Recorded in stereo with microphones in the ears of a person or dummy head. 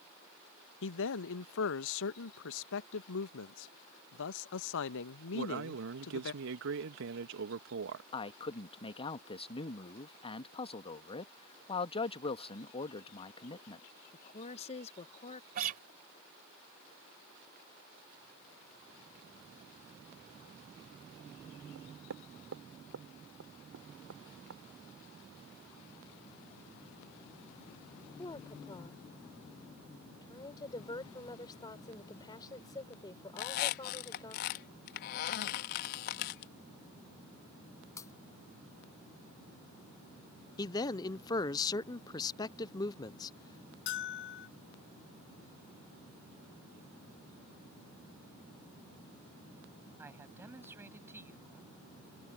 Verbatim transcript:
He then infers certain perspective movements, thus assigning meaning. What I learned gives me a great advantage over Pilar. I couldn't make out this new move and puzzled over it, while Judge Wilson ordered my commitment. The choruses were horrible. Poor Papa. Trying to divert her mother's thoughts into compassionate sympathy for all her father had gone. He then infers certain perspective movements. I have demonstrated to you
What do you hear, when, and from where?
0.8 s a man speaking: 70° left (ahead or behind)
5.3 s a man speaking: 65° right (ahead or behind)
8.1 s a man speaking: 30° left (ahead or behind)
14.1 s a woman speaking: 35° left (ahead or behind)
15.6 s a guitar: 45° right (ahead or behind)
21.8 s knocking: 70° right (ahead or behind)
28.2 s a woman speaking: 20° left (ahead or behind)
33.4 s a squeak: 50° left (ahead or behind)
38.0 s breaking glass: 15° left (ahead or behind)
40.6 s a man speaking: 20° left (ahead or behind)
43.9 s a bell: 70° left (ahead or behind)
50.0 s a man speaking: 10° right (ahead or behind)